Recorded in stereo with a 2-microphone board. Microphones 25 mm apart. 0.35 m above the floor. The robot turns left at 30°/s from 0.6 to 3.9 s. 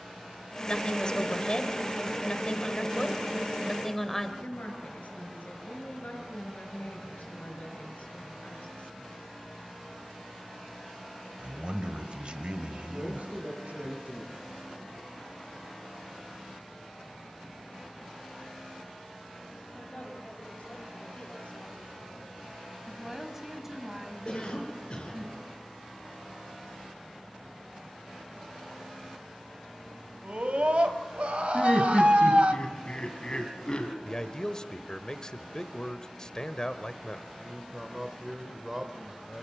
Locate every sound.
0.7 s a woman speaking: 115° left, 1.6 m; by 4.3 s 20° left, 1.6 m
4.4 s a woman speaking: 75° left (ahead or behind), 5 m
11.4 s a man speaking: 45° right (ahead or behind), 1.5 m
12.9 s a man speaking: 70° right (ahead or behind), 5.5 m
19.7 s a woman speaking: 55° left (ahead or behind), 7 m
22.9 s a woman speaking: 15° right (ahead or behind), 2 m
24.2 s a cough: 35° left (ahead or behind), 6.5 m
30.2 s a scream: 55° right (ahead or behind), 2.0 m
31.5 s laughter: 35° left (ahead or behind), 3 m
34.0 s a man speaking: 30° left (ahead or behind), 1.0 m
37.4 s a man speaking: 15° right (ahead or behind), 1.5 m